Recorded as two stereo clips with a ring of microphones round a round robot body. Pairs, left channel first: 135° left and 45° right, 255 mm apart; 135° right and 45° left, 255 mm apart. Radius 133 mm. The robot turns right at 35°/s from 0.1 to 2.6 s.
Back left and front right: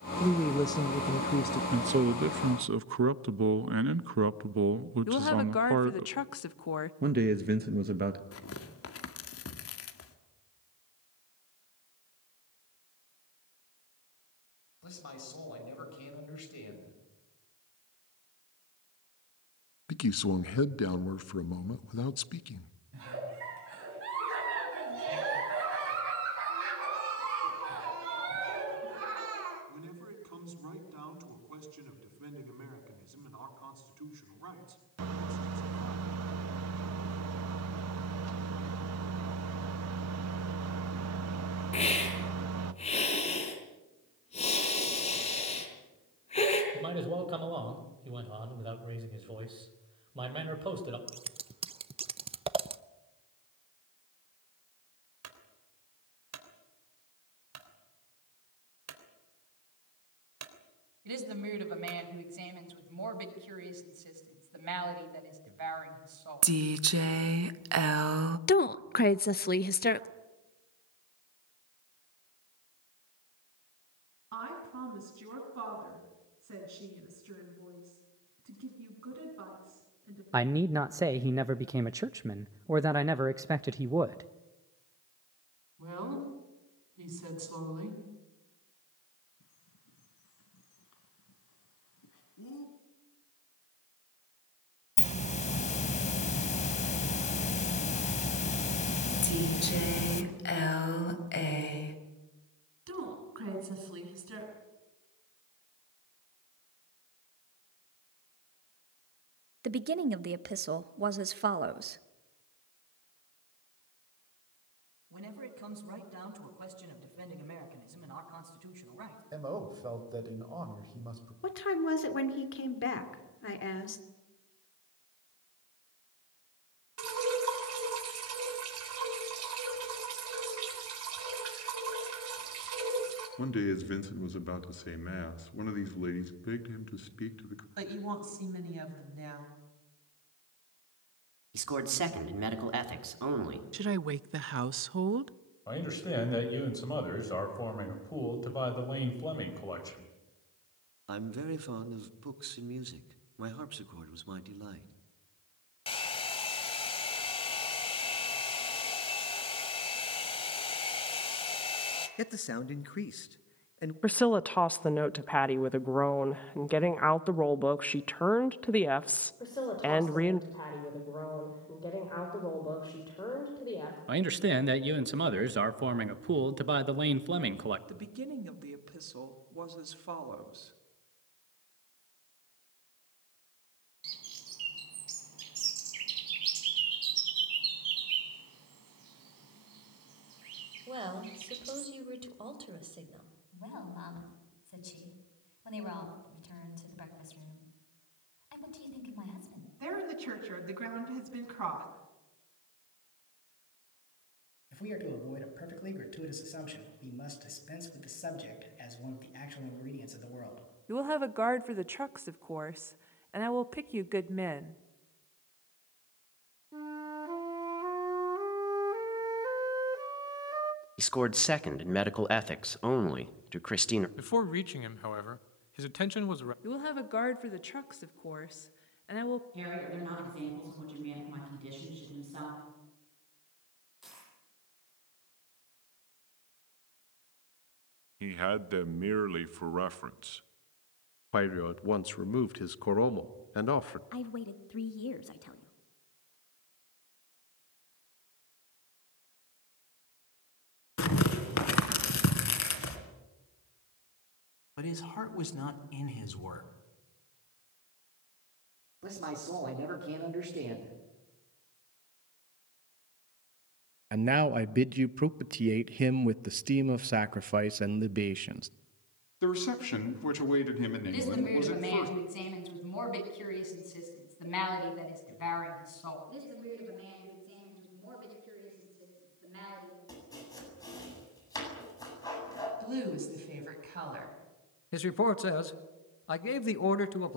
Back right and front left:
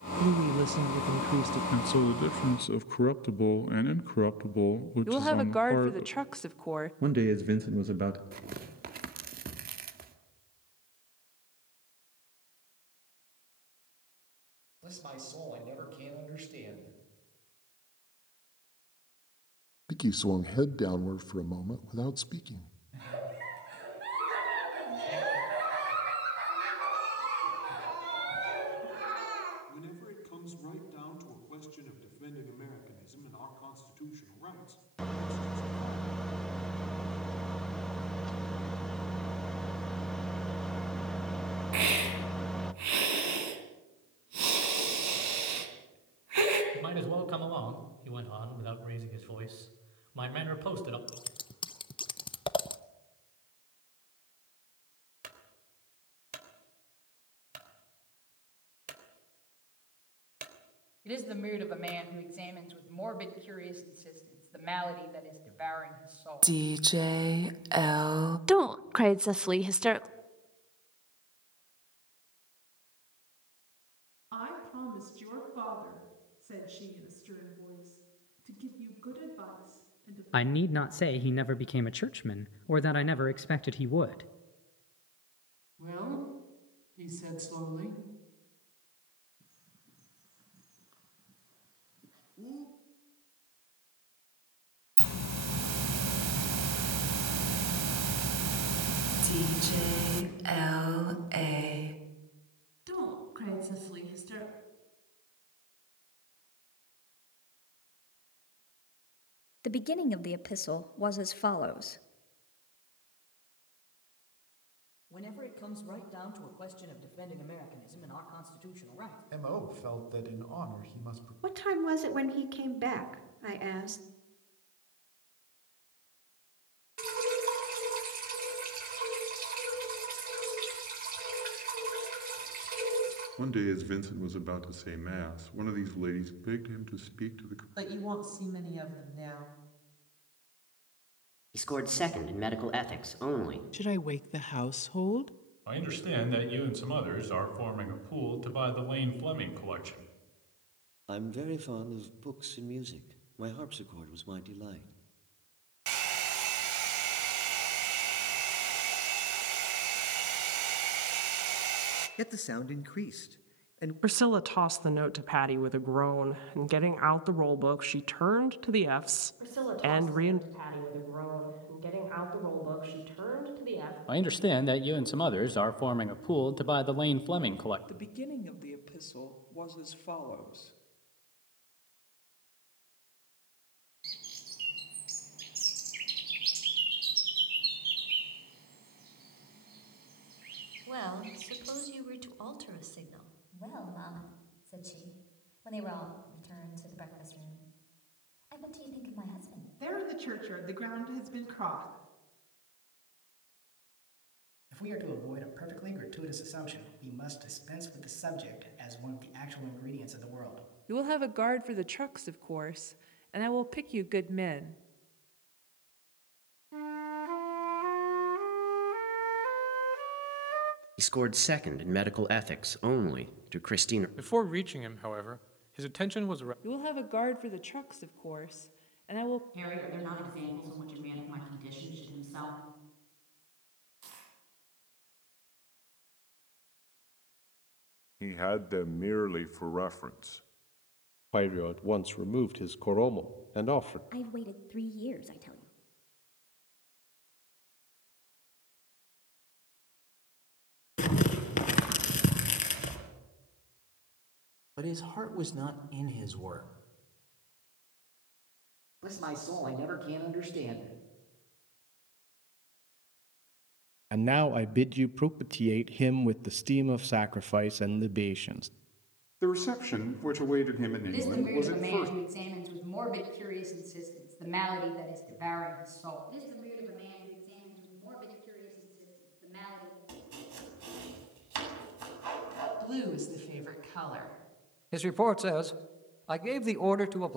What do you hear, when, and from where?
0.2 s a woman speaking: 45° left, 0.6 m; by 1.6 s 90° left, 0.6 m
1.7 s a man speaking: 115° right, 0.6 m; by 6.1 s 85° right, 0.6 m
5.1 s a woman speaking: 140° left, 0.8 m
7.0 s a man speaking: straight ahead, 1.1 m
8.3 s tearing paper: 100° left, 2 m
14.8 s a man speaking: 105° left, 6.5 m
19.9 s a man speaking: 150° left, 0.9 m
22.9 s a giggle: 5° right, 7 m
29.7 s a man speaking: 70° right, 6.5 m
35.0 s a microwave: 45° right, 1.2 m
41.7 s a hiss: 70° left, 4 m
46.7 s a man speaking: 25° left, 4.5 m
51.1 s scissors: 85° right, 0.8 m
55.2 s a clunk: 15° right, 3.5 m
61.0 s a woman speaking: 40° right, 5.5 m
66.4 s a woman speaking: 25° right, 1.0 m
68.5 s a woman speaking: 130° left, 0.6 m
74.3 s a woman speaking: 5° right, 7.5 m
80.3 s a man speaking: 120° right, 0.5 m
85.8 s a woman speaking: 15° right, 8 m
89.4 s a bird: 120° left, 4.5 m
95.0 s a hiss: 70° left, 1.5 m
99.2 s a woman speaking: 85° left, 4.5 m
102.9 s a woman speaking: 5° right, 9.5 m
109.6 s a woman speaking: 90° right, 1.0 m
115.1 s a man speaking: 65° right, 5 m
119.3 s a man speaking: 30° left, 4 m
121.4 s a woman speaking: 90° left, 3 m
127.0 s dripping: 10° right, 8.5 m
133.4 s a man speaking: 90° left, 2 m
137.8 s a woman speaking: 30° right, 6.5 m
141.5 s a man speaking: 50° right, 2.5 m
143.7 s a woman speaking: 75° right, 0.6 m
145.7 s a man speaking: 60° left, 4.5 m
151.1 s a man speaking: 20° right, 1.5 m
155.9 s a hair dryer: 65° left, 1.8 m
162.2 s a man speaking: straight behind, 1.1 m
164.0 s a woman speaking: 50° left, 0.6 m
169.4 s a woman speaking: 60° left, 4 m
174.1 s a man speaking: 70° right, 1.2 m
177.9 s a woman speaking: 80° right, 2.5 m
184.0 s a bird: 10° right, 4 m
190.9 s a woman speaking: 25° left, 3.5 m
193.5 s a woman speaking: 145° left, 7 m
199.8 s a woman speaking: 25° right, 6.5 m
204.7 s a man speaking: 75° left, 5 m
210.9 s a woman speaking: 30° left, 0.8 m
216.7 s a flute: 30° left, 0.8 m
221.0 s a man speaking: 50° left, 0.9 m
224.2 s a man speaking: 135° left, 0.7 m
226.6 s a woman speaking: 170° left, 1.4 m
229.5 s a woman speaking: 25° left, 9 m
234.0 s a dropped coin: 45° left, 10 m
238.2 s a man speaking: 60° right, 0.8 m
241.3 s a man speaking: 160° left, 0.8 m
244.1 s a woman speaking: 170° left, 1.3 m
251.0 s tearing paper: 165° left, 2.5 m
254.8 s a man speaking: 120° left, 2.5 m
259.0 s a man speaking: 5° left, 3 m
264.1 s a man speaking: 5° right, 0.6 m
269.4 s a man speaking: 145° left, 2 m
271.1 s a woman speaking: 125° left, 9 m
276.3 s a woman speaking: straight ahead, 9.5 m
280.1 s chopping: 60° left, 8 m
282.8 s a woman speaking: 10° left, 6.5 m
284.9 s a man speaking: 135° left, 1.2 m